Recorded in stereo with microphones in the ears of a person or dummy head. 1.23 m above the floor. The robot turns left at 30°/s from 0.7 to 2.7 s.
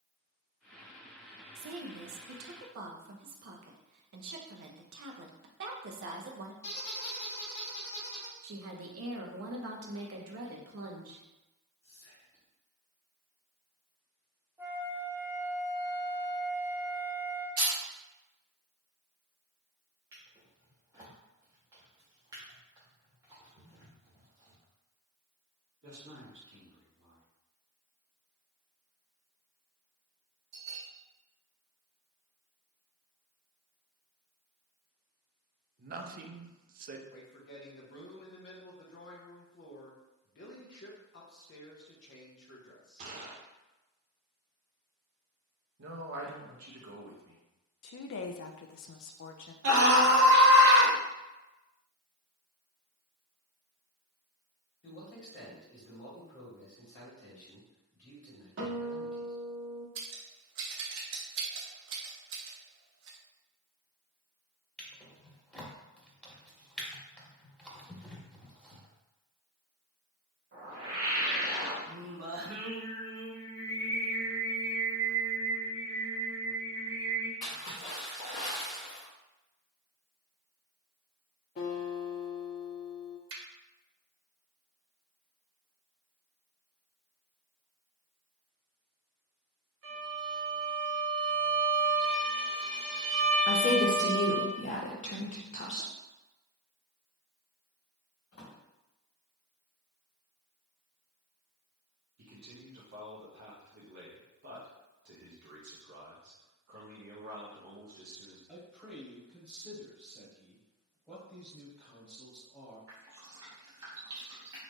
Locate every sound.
1.6 s a woman speaking: 85° right, 0.7 m; by 6.5 s 120° right, 0.7 m
6.6 s a squeak: 55° left (ahead or behind), 1.5 m
8.4 s a woman speaking: 75° right (ahead or behind), 1.0 m
11.8 s whispering: 15° left (ahead or behind), 1.5 m
14.6 s a flute: 15° right (ahead or behind), 1.0 m
17.6 s a camera shutter: 40° right (ahead or behind), 1.2 m
20.1 s a drawer: 20° right (ahead or behind), 0.8 m
25.8 s a man speaking: 55° right (ahead or behind), 2 m
30.5 s a bell: 50° right (ahead or behind), 2 m
35.8 s a man speaking: 50° right (ahead or behind), 0.5 m
37.1 s a man speaking: 50° left (ahead or behind), 1.0 m
43.0 s a gunshot: 40° right (ahead or behind), 0.8 m
45.8 s a man speaking: 60° right (ahead or behind), 1.1 m
47.8 s a woman speaking: 65° left (ahead or behind), 0.5 m
49.6 s a scream: 80° right, 1.9 m
54.8 s a man speaking: 40° left (ahead or behind), 2 m
58.6 s a guitar: 70° right (ahead or behind), 1.6 m
60.0 s scissors: 65° right (ahead or behind), 0.9 m
64.8 s a drawer: 10° left (ahead or behind), 1.0 m
70.5 s a whoosh: 50° right (ahead or behind), 1.5 m
71.8 s singing: 70° right (ahead or behind), 1.3 m
77.4 s a splash: 35° left (ahead or behind), 1.5 m
81.6 s a guitar: 50° left (ahead or behind), 0.9 m
83.3 s a finger snap: 85° right, 2.0 m
89.8 s a violin: 60° right (ahead or behind), 1.1 m
93.5 s a woman speaking: 35° left (ahead or behind), 0.7 m
98.3 s a drawer: 55° left (ahead or behind), 1.8 m
102.2 s a man speaking: 55° right (ahead or behind), 1.2 m
108.5 s a man speaking: centre (ahead or behind), 1.0 m
112.9 s dripping: 20° right (ahead or behind), 0.8 m